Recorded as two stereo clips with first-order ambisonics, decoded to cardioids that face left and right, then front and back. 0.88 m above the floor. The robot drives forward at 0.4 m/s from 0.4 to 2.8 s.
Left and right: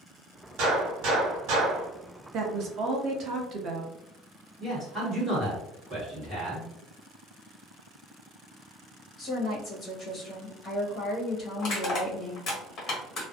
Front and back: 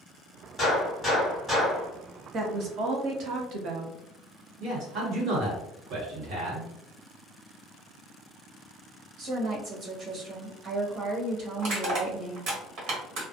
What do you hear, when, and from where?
0.6 s a gunshot: 70° right, 1.3 m; by 1.9 s 95° right, 1.2 m
2.3 s a woman speaking: 120° right, 0.5 m; by 3.9 s 140° right, 0.6 m
4.6 s a man speaking: 170° right, 1.4 m
9.2 s a woman speaking: 150° left, 1.1 m
11.6 s crushing: 155° left, 1.4 m